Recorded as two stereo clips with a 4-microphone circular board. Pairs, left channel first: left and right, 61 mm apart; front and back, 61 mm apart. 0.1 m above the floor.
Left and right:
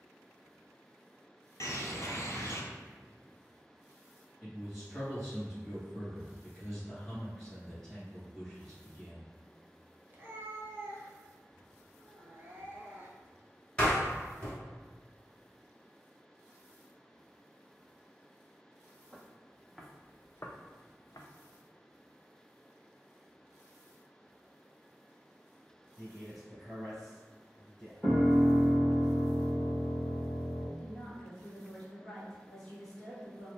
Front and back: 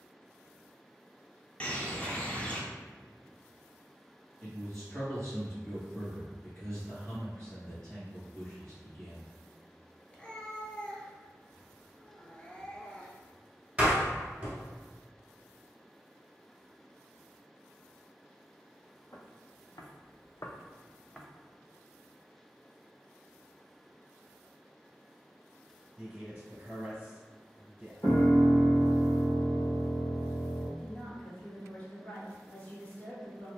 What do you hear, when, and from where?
1.6 s a bird: 70° left, 0.5 m
4.4 s a man speaking: 5° right, 1.8 m
10.1 s a cat meowing: 65° right, 0.6 m
13.8 s a door slam: 140° left, 1.3 m
19.1 s footsteps: 20° right, 0.9 m; by 21.3 s 85° left, 0.7 m
26.0 s a man speaking: 165° left, 1.3 m
28.0 s a piano: 5° left, 1.2 m
30.8 s a woman speaking: 15° left, 1.2 m